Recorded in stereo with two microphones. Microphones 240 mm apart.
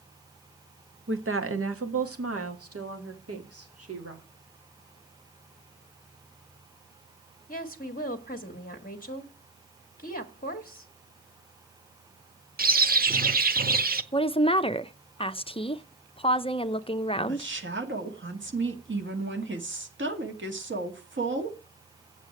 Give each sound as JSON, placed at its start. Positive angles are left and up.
{"t": 1.1, "sound": "a woman speaking", "side_deg": -55, "distance_m": 1.1}
{"t": 7.5, "sound": "a woman speaking", "side_deg": 35, "distance_m": 1.3}
{"t": 12.6, "sound": "a bird", "side_deg": -40, "distance_m": 0.8}
{"t": 14.1, "sound": "a woman speaking", "side_deg": 25, "distance_m": 0.5}
{"t": 17.3, "sound": "a woman speaking", "side_deg": -50, "distance_m": 1.8}